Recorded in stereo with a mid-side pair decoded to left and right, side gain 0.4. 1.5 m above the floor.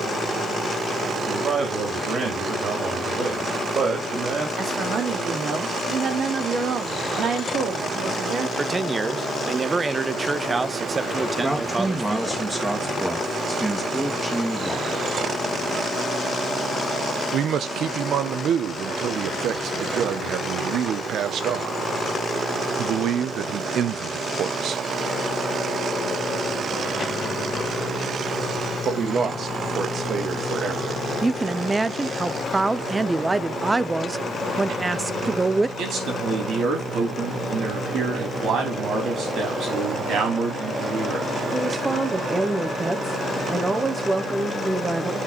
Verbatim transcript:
Might as well grin. You're not on the way. But, as for money, you know, you have none of your own. And I am told, for ten years, I never entered a church house except to attend my father's funeral. Miles from Scott's Bluff stands Old Jimmy Walker. We must keep him on the move until the effects of the drug haven't really passed on. He believed that he envied the corpse. But we lost Fort Slater forever. You can imagine how proud and delighted I was when asked to go with him. Instantly, the earth opened and there appeared a flight of marble steps leading downward into the earth. It was fond of animal pets and always welcomed the arrival of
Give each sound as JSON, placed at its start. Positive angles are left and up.
{"t": 1.3, "sound": "a man speaking", "azimuth_deg": -60, "distance_m": 3.5}
{"t": 4.6, "sound": "a woman speaking", "azimuth_deg": -65, "distance_m": 3.0}
{"t": 8.6, "sound": "a man speaking", "azimuth_deg": -30, "distance_m": 1.0}
{"t": 11.3, "sound": "a man speaking", "azimuth_deg": -10, "distance_m": 2.0}
{"t": 17.3, "sound": "a man speaking", "azimuth_deg": -70, "distance_m": 1.0}
{"t": 22.8, "sound": "a man speaking", "azimuth_deg": -70, "distance_m": 0.9}
{"t": 28.9, "sound": "a man speaking", "azimuth_deg": -55, "distance_m": 1.8}
{"t": 31.2, "sound": "a woman speaking", "azimuth_deg": -20, "distance_m": 0.7}
{"t": 35.8, "sound": "a man speaking", "azimuth_deg": -70, "distance_m": 4.5}
{"t": 41.5, "sound": "a woman speaking", "azimuth_deg": -15, "distance_m": 1.6}